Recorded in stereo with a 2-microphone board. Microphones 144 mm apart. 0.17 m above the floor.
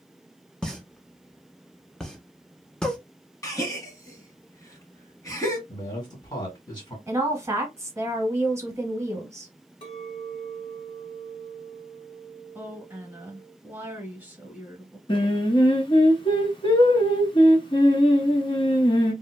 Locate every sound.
0.6 s a pop: 5° left (ahead or behind), 0.7 m
3.4 s a gasp: 20° left (ahead or behind), 0.8 m
5.7 s a man speaking: 30° left (ahead or behind), 2.0 m
7.1 s a woman speaking: 20° right (ahead or behind), 1.2 m
9.8 s a clink: 40° left (ahead or behind), 1.1 m
12.6 s a woman speaking: 10° right (ahead or behind), 1.4 m
15.1 s singing: 35° left (ahead or behind), 0.6 m